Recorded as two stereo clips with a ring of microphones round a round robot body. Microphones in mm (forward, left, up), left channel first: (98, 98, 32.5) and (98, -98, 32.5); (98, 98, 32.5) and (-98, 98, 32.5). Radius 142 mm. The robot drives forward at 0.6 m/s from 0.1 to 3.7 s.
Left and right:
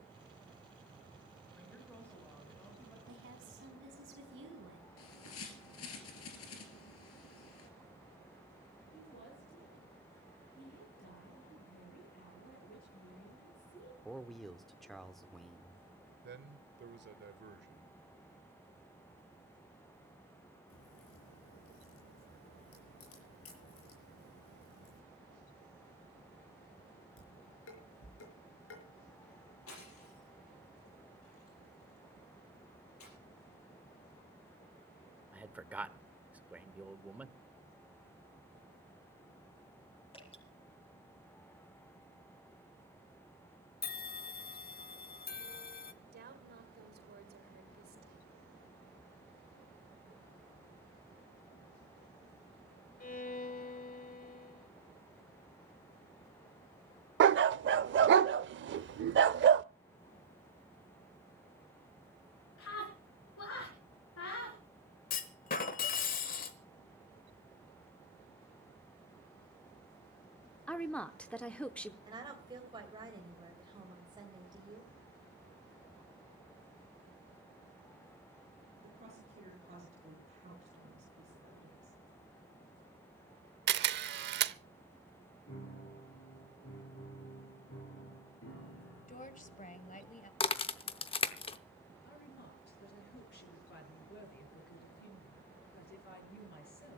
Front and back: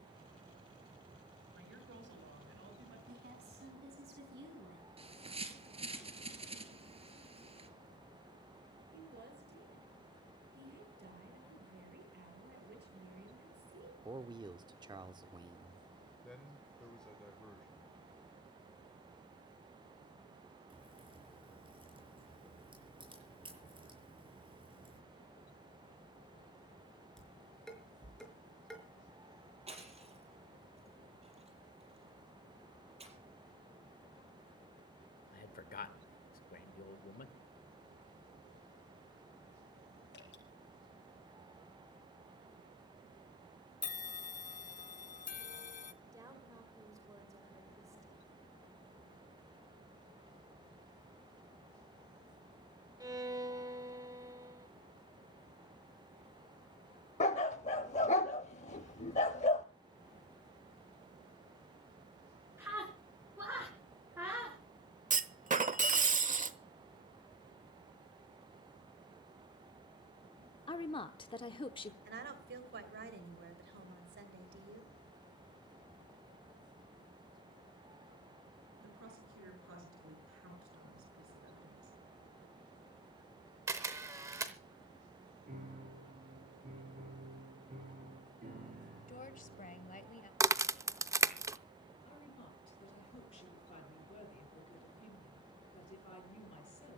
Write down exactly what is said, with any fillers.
Four wheels to Charles Wayne. Then there was a diversion. I had forgotten, exclaimed the old woman. I remarked that I hoped she... And I don't feel quite right anywhere but home on Sunday, do you? The prosecutor positively pounced on this piece of evidence. George sprang lightly up. I remarked that I hoped she would find me worthy of her good opinion, but if I knew myself,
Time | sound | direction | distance
1.5 | a woman speaking | 175° left | 3 m
3.1 | a woman speaking | 125° right | 3.5 m
5.0 | a bird | 120° left | 2.5 m
8.9 | a woman speaking | 150° left | 9.5 m
14.1 | a man speaking | 175° left | 0.7 m
16.2 | a man speaking | 85° right | 1.4 m
20.7 | a crack | 115° left | 7.5 m
27.2 | dishes clattering | 85° left | 5 m
29.7 | breaking glass | 120° left | 5 m
35.3 | a man speaking | 10° right | 1.4 m
40.1 | dripping | 25° left | 6 m
43.8 | a bell | 50° left | 1.0 m
46.0 | a woman speaking | 110° right | 2 m
53.0 | a violin | 115° left | 1.5 m
57.2 | a dog barking | 60° right | 0.6 m
62.6 | a scream | 100° left | 6 m
65.1 | a clunk | 135° left | 1.0 m
70.7 | a woman speaking | 15° left | 0.8 m
72.0 | a woman speaking | 160° right | 2.5 m
78.8 | a woman speaking | 155° right | 5.5 m
83.7 | a camera shutter | 105° right | 0.7 m
85.5 | a piano | 135° left | 5.5 m
89.1 | a woman speaking | 45° left | 2 m
90.4 | a crack | 120° left | 0.7 m
92.0 | a woman speaking | 65° left | 6.5 m